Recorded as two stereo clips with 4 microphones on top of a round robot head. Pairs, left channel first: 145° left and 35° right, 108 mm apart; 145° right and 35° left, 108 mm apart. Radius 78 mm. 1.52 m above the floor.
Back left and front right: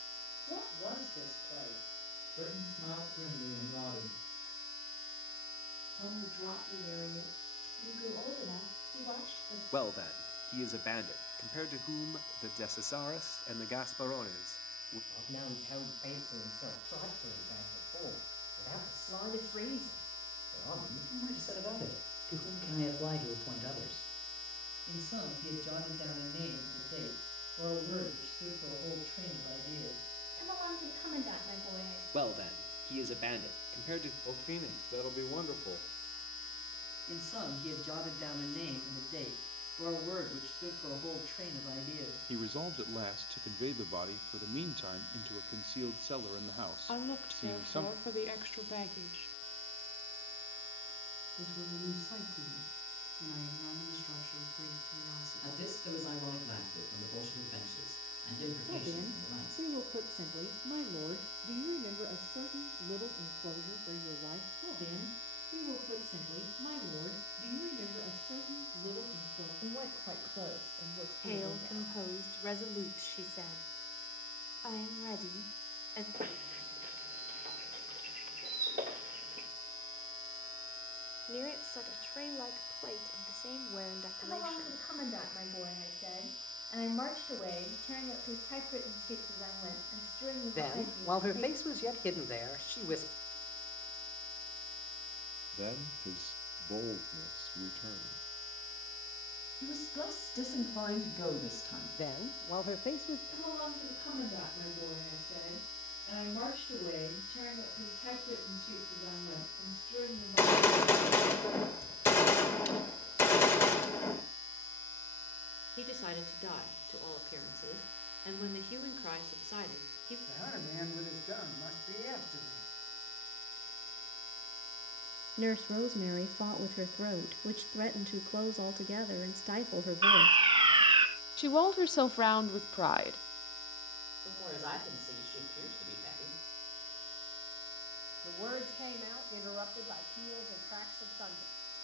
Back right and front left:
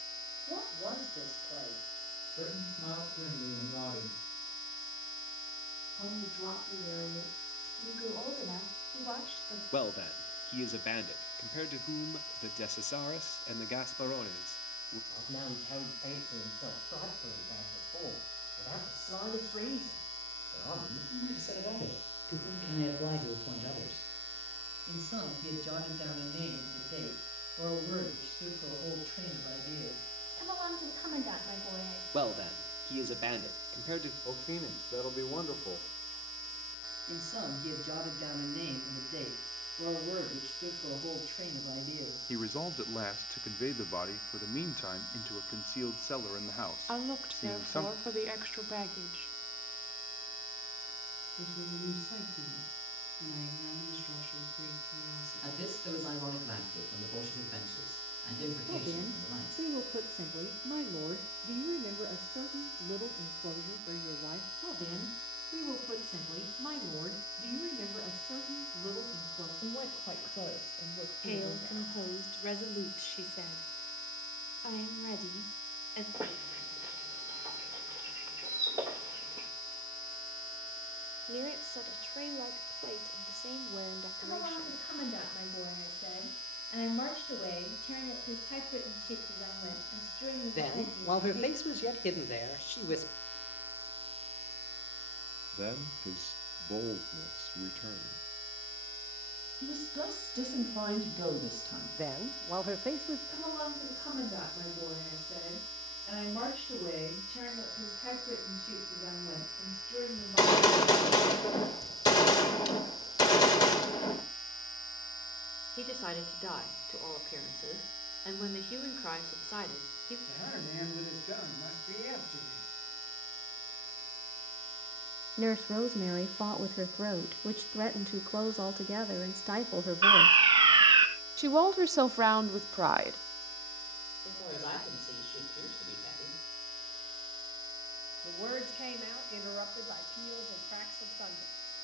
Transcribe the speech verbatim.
What was this place? Burton smiled grimly and nodded. Can you drop me there, Nick? You grew old enough to watch the... Well then, he is a bandit, compared to whom the Decisaris and the Gasparones would... I've known Toad fancy himself frightfully bad before, without the slightest reason. But I wouldn't... You might have said about it. To whom can I apply to appoint others? In some, he had jotted down a name and a date, or a word which stood for a whole train of ideas. Come along to the Commandant, my boy. Well then, he is a bandit, compared to... Oh, Phoenix, that'll be wonderful. In some, he had jotted down a name and a date, or a word which stood for a whole train of ideas. He resolved at last to convey the body, for the meantime, into a concealed cellar in the house. I looked, therefore, some... for the extra baggage. It was a new sight to me, and I examined the structure with great curiosity. At this, there was ironic laughter from the Bolshevik benches, and imprecations from the ranks. We will put simply, my lord, do you remember a certain little enclosure where your wife... Well then, we will put simply, my lord, do you remember a certain little enclosure... And went quite close and looked... Pale, composed, resolute, she said. I am ready, as... Near it stood a tray-like plate of the same wear and decoration. Come along to the Commandant, my boy, I said, and I marched away, tearing up his typewritten sheets as I went, and strewing the Then, while her face was yet hidden there, she whispered. Then his boldness returned. He was less disinclined to go this time. Then, while her face was... Come along to the Commandant, my boy, I said, and I marched away, tearing up his typewritten sheets as I went, and strewing them by... He decided to die, to all appearances, and when the hue and cry subsided, he... The hunter man with his gun must be after me. Nurse Rosemary fought with her throat, which threatened to close altogether and stifle her voice. She walled herself round with pride. As far as I can see, she appears to be happy. The words came out, interrupted by peals and cracks of thunder.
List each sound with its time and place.
0.5 s a woman speaking: 100° left, 10 m
2.4 s a man speaking: 175° left, 6.5 m
6.0 s a woman speaking: 155° left, 10 m
7.8 s a woman speaking: 130° left, 4.5 m
9.7 s a man speaking: 150° right, 0.6 m
15.1 s a man speaking: 165° left, 3 m
21.1 s a man speaking: 135° right, 3.5 m
24.9 s a man speaking: straight ahead, 7 m
30.4 s a woman speaking: 10° right, 3.5 m
32.1 s a man speaking: 10° right, 1.2 m
34.2 s a man speaking: 155° left, 1.6 m
37.1 s a man speaking: 55° left, 4.5 m
42.3 s a man speaking: 75° right, 0.8 m
46.9 s a woman speaking: 115° left, 1.2 m
51.4 s a woman speaking: 155° right, 5 m
55.4 s a man speaking: 115° left, 9.5 m
58.7 s a woman speaking: straight ahead, 1.2 m
64.6 s a woman speaking: 40° right, 4 m
69.6 s a woman speaking: 90° right, 2 m
71.2 s a woman speaking: 150° right, 1.8 m
76.1 s a squeak: 30° right, 1.6 m
81.3 s a woman speaking: 60° left, 1.3 m
84.2 s a woman speaking: 145° right, 3 m
90.5 s a man speaking: 145° right, 1.6 m
95.5 s a man speaking: 5° left, 0.9 m
99.6 s a woman speaking: 85° left, 3 m
102.0 s a man speaking: 110° left, 0.7 m
103.3 s a woman speaking: 135° left, 10 m
110.2 s a gunshot: 165° right, 1.3 m
115.8 s a woman speaking: 140° left, 2 m
120.3 s a man speaking: 155° right, 4.5 m
125.4 s a woman speaking: 35° right, 1.0 m
130.0 s a fire alarm: 5° right, 1.5 m
131.4 s a woman speaking: 95° left, 0.6 m
134.2 s a woman speaking: 100° right, 6.5 m
138.2 s a woman speaking: 15° left, 2.5 m